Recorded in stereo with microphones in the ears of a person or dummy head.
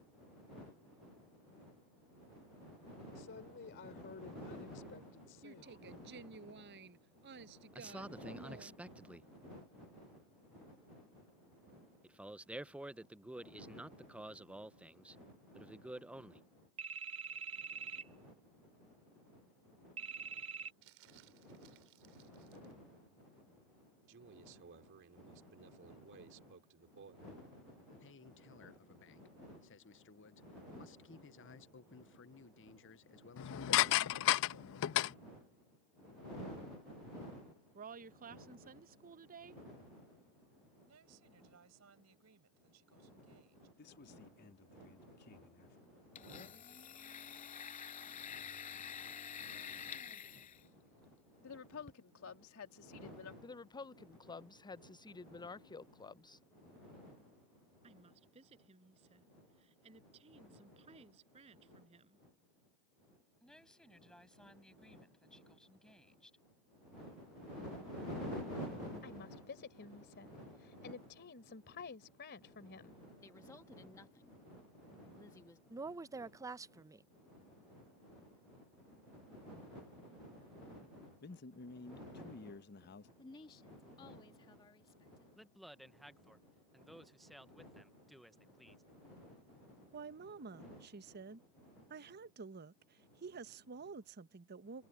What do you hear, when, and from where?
3.1 s a woman speaking: 60° left (ahead or behind)
5.4 s a woman speaking: 60° right (ahead or behind)
7.7 s a man speaking: 5° right (ahead or behind)
12.0 s a man speaking: 5° right (ahead or behind)
16.8 s a phone ringing: 30° right (ahead or behind)
20.8 s crumpling: 70° right (ahead or behind)
24.1 s a man speaking: 60° right (ahead or behind)
27.9 s a man speaking: 55° left (ahead or behind)
33.4 s dishes clattering: 75° left (ahead or behind)
37.8 s a woman speaking: 45° right (ahead or behind)
40.8 s a woman speaking: 85° right
43.8 s a man speaking: 50° left (ahead or behind)
46.1 s a blender: 40° left (ahead or behind)
51.4 s a woman speaking: 70° left (ahead or behind)
53.4 s a woman speaking: 20° left (ahead or behind)
57.8 s a woman speaking: 35° right (ahead or behind)
63.4 s a woman speaking: centre (ahead or behind)
69.0 s a woman speaking: 55° left (ahead or behind)
73.2 s a woman speaking: 15° left (ahead or behind)
75.7 s a woman speaking: 20° right (ahead or behind)
81.2 s a man speaking: 50° left (ahead or behind)
83.2 s a woman speaking: 25° left (ahead or behind)
85.3 s a man speaking: centre (ahead or behind)
89.9 s a woman speaking: 55° right (ahead or behind)